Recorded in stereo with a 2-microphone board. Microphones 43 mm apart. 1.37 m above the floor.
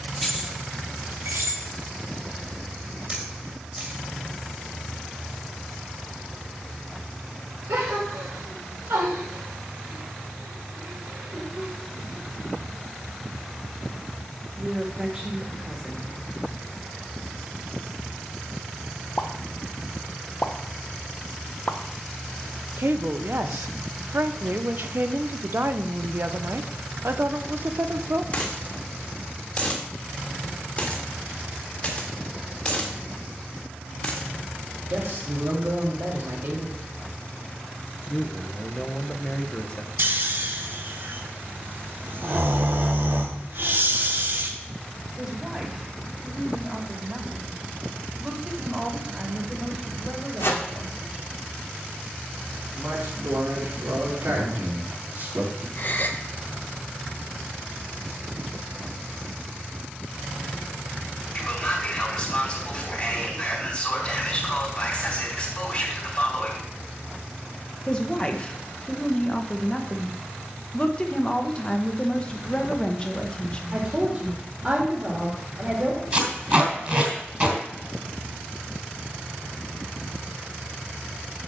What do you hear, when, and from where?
0.2 s keys jangling: 10° left (ahead or behind), 1.2 m; by 1.6 s 75° right (ahead or behind), 1.5 m
3.1 s a camera shutter: 20° right (ahead or behind), 2.5 m
7.7 s a gasp: 80° right, 3.5 m
14.6 s a woman speaking: 20° right (ahead or behind), 2.5 m
19.2 s a pop: 35° left (ahead or behind), 0.8 m
22.8 s a woman speaking: 60° right (ahead or behind), 0.7 m
28.3 s a dropped coin: 30° left (ahead or behind), 1.7 m
34.9 s a man speaking: 60° right (ahead or behind), 3 m
38.1 s a man speaking: 25° left (ahead or behind), 1.2 m
40.0 s snoring: 55° right (ahead or behind), 1.1 m
45.2 s a woman speaking: 15° right (ahead or behind), 2.5 m
50.4 s a whoosh: 70° left (ahead or behind), 1.8 m
52.7 s a man speaking: 55° right (ahead or behind), 4 m
54.2 s a man speaking: 50° right (ahead or behind), 3.5 m
55.8 s a gasp: 45° left (ahead or behind), 0.8 m
61.3 s a man speaking: 25° left (ahead or behind), 3.5 m
67.9 s a woman speaking: 25° left (ahead or behind), 1.2 m
73.7 s a woman speaking: 30° right (ahead or behind), 2.5 m
76.1 s tape being pulled: 30° right (ahead or behind), 3 m